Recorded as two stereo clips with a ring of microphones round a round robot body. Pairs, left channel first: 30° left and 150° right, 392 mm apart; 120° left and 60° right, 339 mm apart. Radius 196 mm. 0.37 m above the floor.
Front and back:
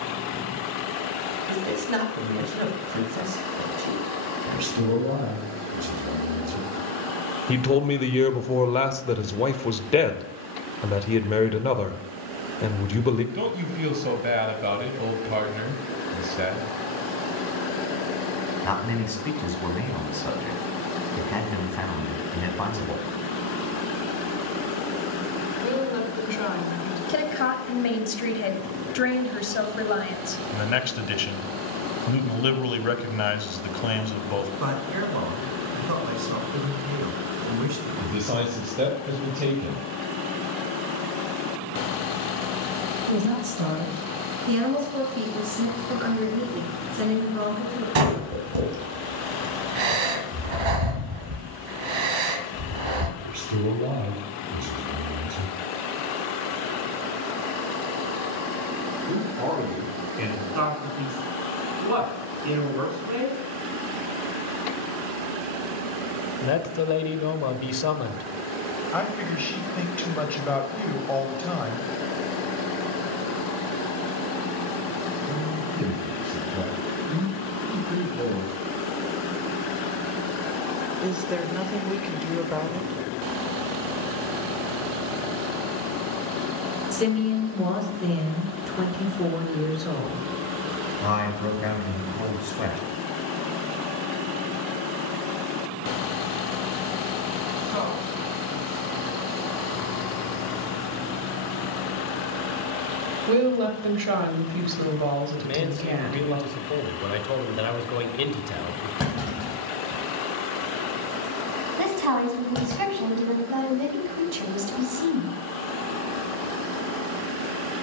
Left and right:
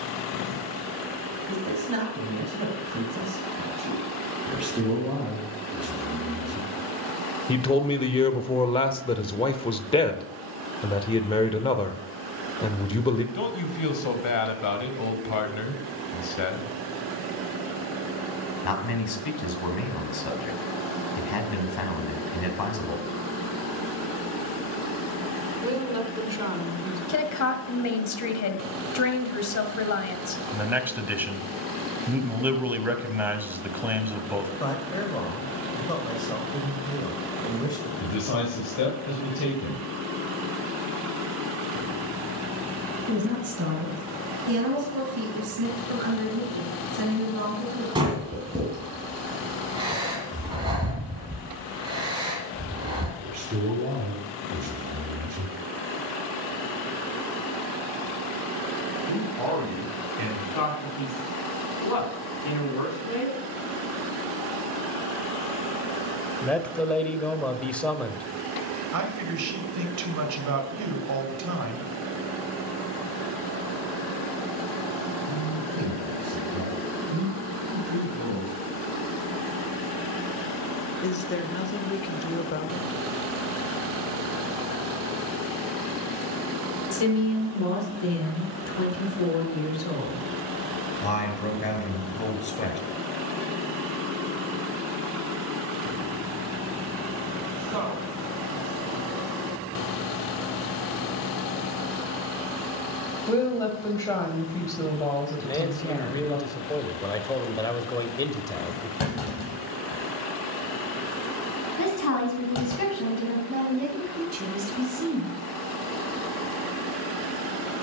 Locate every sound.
1.5 s a man speaking: 130° right, 2.5 m
4.5 s a man speaking: 145° right, 4 m
7.5 s a man speaking: 75° left, 0.8 m
13.3 s a man speaking: 145° left, 1.6 m
18.6 s a man speaking: 115° left, 3 m
25.6 s a woman speaking: 20° left, 3 m
27.1 s a woman speaking: 85° left, 1.9 m
30.5 s a man speaking: 25° left, 1.8 m
34.6 s a man speaking: 165° right, 1.9 m
38.0 s a man speaking: 150° left, 2 m
43.1 s a woman speaking: 125° right, 5.5 m
44.5 s a woman speaking: 90° right, 5 m
48.0 s breathing: 140° right, 2 m
53.2 s a man speaking: 130° right, 7 m
59.1 s a man speaking: 80° right, 5 m
60.5 s a man speaking: 160° left, 3 m
66.4 s a man speaking: 35° left, 1.3 m
68.9 s a man speaking: 55° right, 2 m
75.3 s a man speaking: 70° right, 5 m
81.0 s a woman speaking: 125° left, 1.0 m
86.9 s a woman speaking: 120° left, 4.5 m
91.0 s a man speaking: 60° left, 6.5 m
97.6 s a woman speaking: 55° right, 3 m
103.3 s a woman speaking: 160° right, 1.9 m
105.4 s a man speaking: 45° left, 1.5 m
109.0 s a clunk: 120° left, 4.5 m
111.8 s a woman speaking: 175° left, 3 m
113.5 s a woman speaking: 125° right, 2 m